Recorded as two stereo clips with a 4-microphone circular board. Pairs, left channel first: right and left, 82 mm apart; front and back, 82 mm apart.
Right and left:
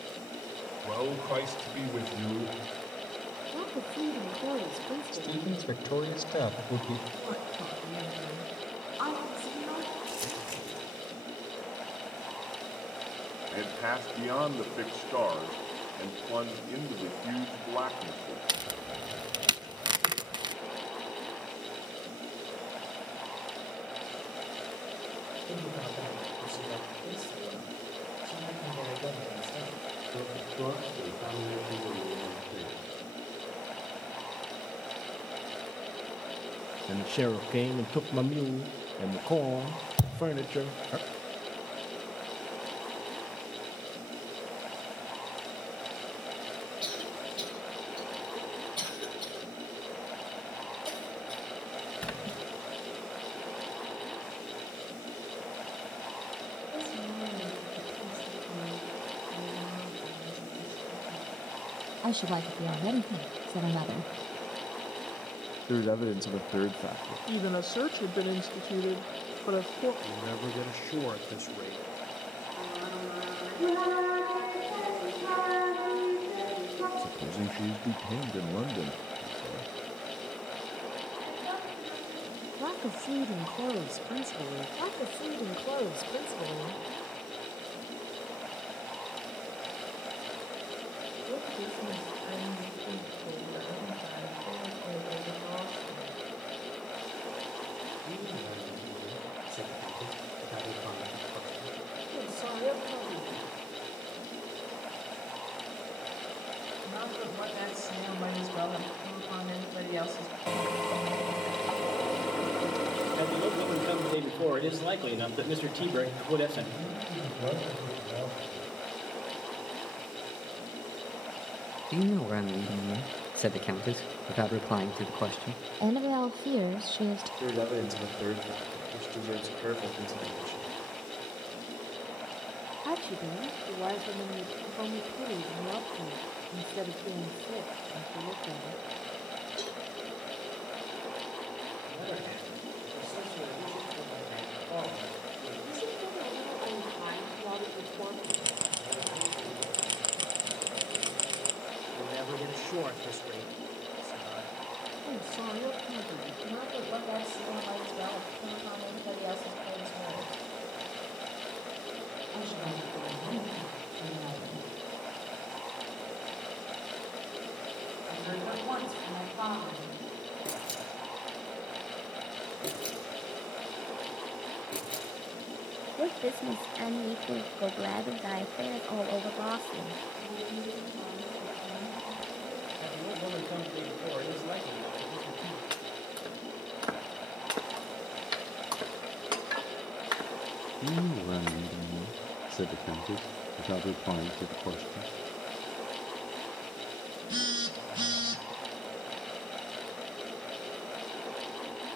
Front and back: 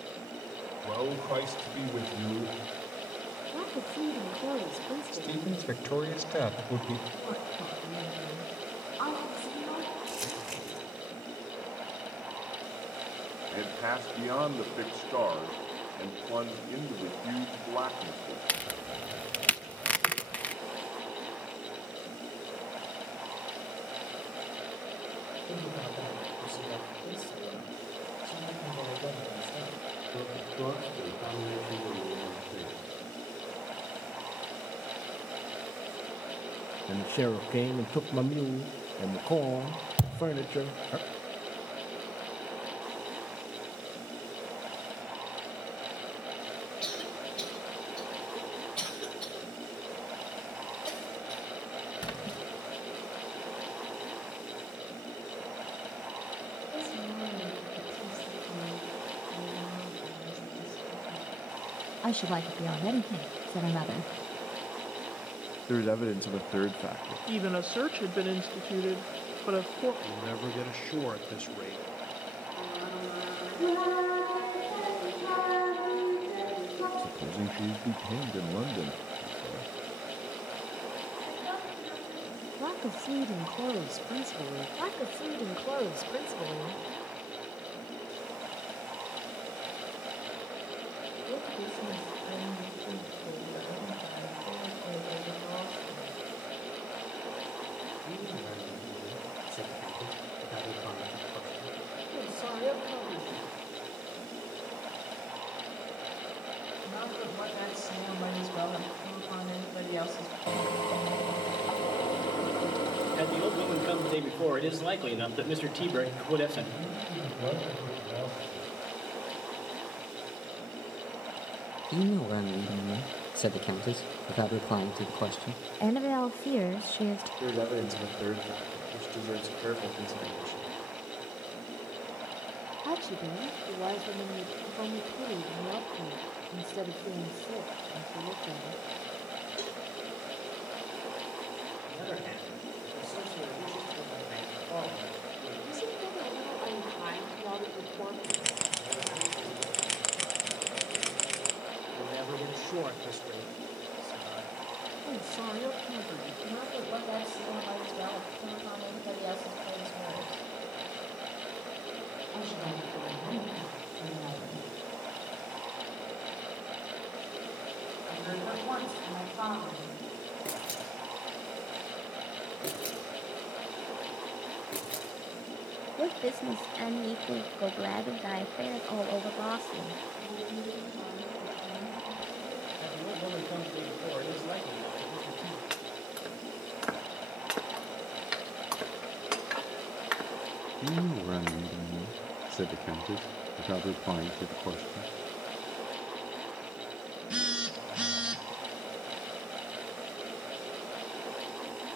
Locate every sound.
0.8 s a man speaking: 135° left, 2 m
3.5 s a woman speaking: 125° left, 1.6 m
5.1 s a man speaking: 65° right, 1.7 m
7.1 s a woman speaking: 45° left, 8.5 m
10.1 s crumpling: 95° left, 5 m
13.5 s a man speaking: 135° left, 1.3 m
18.5 s a crack: 70° left, 0.7 m
25.5 s a man speaking: 15° left, 5.5 m
30.1 s a man speaking: 65° left, 3.5 m
36.9 s a man speaking: 10° right, 0.8 m
40.0 s a thud: 75° right, 1.8 m
46.8 s a cough: 80° left, 6 m
52.0 s a splash: 15° right, 2.5 m
56.7 s a woman speaking: 80° left, 7.5 m
62.0 s a woman speaking: 70° left, 1.2 m
65.7 s a man speaking: 70° right, 0.6 m
67.3 s a woman speaking: 110° right, 0.6 m
70.0 s a man speaking: 70° right, 0.8 m
72.6 s singing: 35° left, 9.5 m
77.0 s a man speaking: 155° right, 0.7 m
81.2 s a woman speaking: 110° left, 8.5 m
82.6 s a woman speaking: 140° left, 0.9 m
84.8 s a woman speaking: 75° right, 1.2 m
91.3 s a woman speaking: 25° left, 5.5 m
98.0 s a man speaking: 60° left, 2.5 m
102.1 s a man speaking: 100° left, 3.5 m
106.8 s a woman speaking: 40° left, 5.5 m
110.5 s a drill: straight ahead, 2.5 m
113.2 s a man speaking: 95° left, 3 m
116.8 s a man speaking: 125° left, 5 m
121.9 s a man speaking: 15° right, 0.7 m
125.8 s a woman speaking: 65° left, 0.7 m
127.4 s a man speaking: 130° left, 2 m
132.8 s a woman speaking: 160° left, 0.9 m
139.6 s a cowbell: 120° left, 1.9 m
141.8 s a man speaking: 95° left, 4 m
145.6 s a woman speaking: 85° left, 3.5 m
148.2 s a bell: 85° left, 0.8 m
151.9 s a man speaking: 145° left, 1.2 m
155.1 s a man speaking: 95° left, 2.5 m
156.4 s a woman speaking: 140° left, 5 m
162.3 s a woman speaking: 100° left, 7.5 m
168.1 s a woman speaking: 110° left, 8.5 m
170.4 s a camera shutter: 75° left, 8.5 m
176.0 s a woman speaking: 65° left, 0.7 m
180.2 s a woman speaking: 115° left, 6.5 m
182.8 s a man speaking: 50° left, 4 m
185.7 s chopping: 100° left, 1.8 m
190.8 s a man speaking: 105° right, 0.6 m
197.3 s a phone buzzing: 105° left, 1.3 m